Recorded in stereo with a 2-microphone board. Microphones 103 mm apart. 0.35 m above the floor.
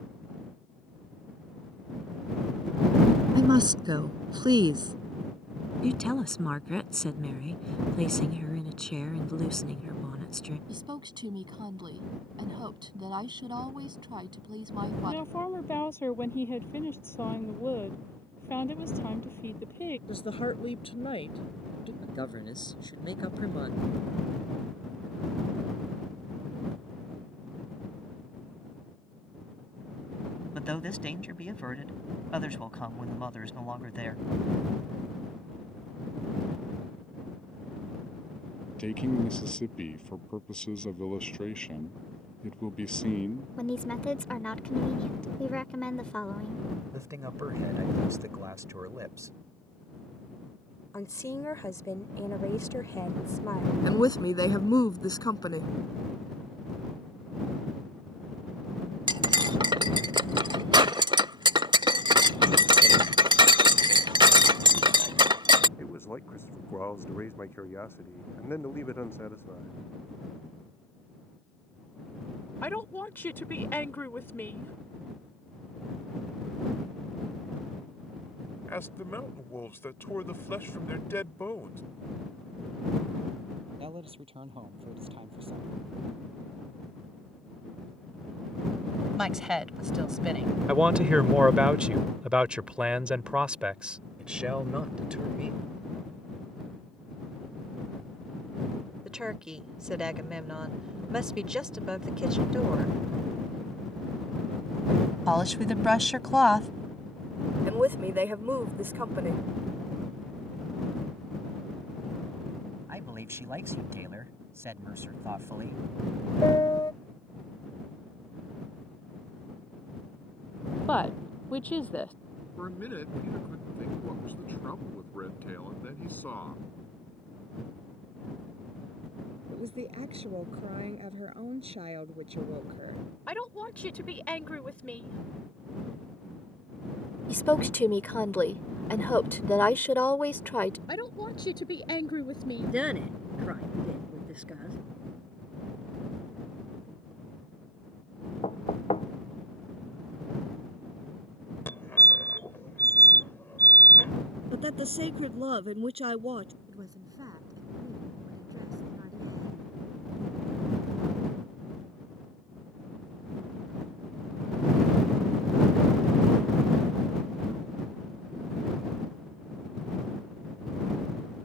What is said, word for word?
I must go, please. Do tell us, Margaret, said Mary, placing her in a chair and loosening her bonnet string. He spoke to me kindly, and hoped that I should always try to please my wife. Now Farmer Bowser, when he had finished sawing the wood, found it was time to feed the pig. Does the heart leap tonight? A governess should make up her mind. But though this danger be averted, others will come when the mother is no longer there. Taking Mississippi for purposes of illustration, it will be seen, when these methods are not convenient, we recommend the following. Lifting up her head, I placed the glass to her lips. On seeing her husband, Anna raised her head and smiled. And with me they have moved this company. It was like Christopher Quarles to raise my curiosity, and then to leave it unsatisfied. I don't want you to be angry with me. Ask the mountain wolves that tore the flesh from their dead bones. Now let us return home, for it is time for supper. Mike's head was still spinning. I want to hear more about you, about your plans and prospects. It shall not deter me. The turkey, said Agamemnon, must be just above the kitchen door. Polish with a brush or cloth. And with me they have moved this company. I believe she likes you, Taylor, said Mercer thoughtfully. But, which is this? For a minute, Peter couldn't think what was the trouble with Redtail, and then he saw. It was the actual crying of her own child which awoke her. I don't want you to be angry with me. He spoke to me kindly, and hoped that I should always try to... I don't want you to be angry with me. Done it, cried Dick with disgust. But that the sacred love in which I watched... It was in fact a queen when dressed in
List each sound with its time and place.
3.4 s a woman speaking: 45° right (ahead or behind)
5.8 s a woman speaking: 5° left (ahead or behind)
10.7 s a woman speaking: 50° right (ahead or behind)
15.1 s a woman speaking: 25° left (ahead or behind)
20.1 s a woman speaking: 65° left (ahead or behind)
22.0 s a man speaking: 45° left (ahead or behind)
30.5 s a man speaking: 10° left (ahead or behind)
38.8 s a man speaking: 10° left (ahead or behind)
43.6 s a woman speaking: 10° left (ahead or behind)
46.9 s a man speaking: 30° right (ahead or behind)
50.9 s a woman speaking: 30° left (ahead or behind)
53.8 s a woman speaking: 40° left (ahead or behind)
59.1 s cutlery clinking: 50° right (ahead or behind)
65.8 s a man speaking: 20° left (ahead or behind)
72.6 s a woman speaking: 20° left (ahead or behind)
78.7 s a man speaking: 20° left (ahead or behind)
83.8 s a man speaking: 65° right (ahead or behind)
89.2 s a woman speaking: 5° right (ahead or behind)
90.7 s a man speaking: 10° right (ahead or behind)
94.2 s a man speaking: 10° right (ahead or behind)
99.0 s a woman speaking: 5° right (ahead or behind)
105.3 s a woman speaking: centre (ahead or behind)
107.7 s a woman speaking: 20° right (ahead or behind)
112.9 s a man speaking: 25° right (ahead or behind)
116.4 s a piano: 40° left (ahead or behind)
120.9 s a woman speaking: 15° left (ahead or behind)
122.6 s a man speaking: 15° left (ahead or behind)
129.5 s a woman speaking: 75° right (ahead or behind)
133.3 s a woman speaking: 15° left (ahead or behind)
137.3 s a woman speaking: 20° left (ahead or behind)
140.9 s a woman speaking: 45° left (ahead or behind)
142.7 s a woman speaking: 10° right (ahead or behind)
148.4 s knocking: 80° left
151.7 s a fire alarm: 20° left (ahead or behind)
154.5 s a woman speaking: 75° right (ahead or behind)
156.7 s a woman speaking: 35° right (ahead or behind)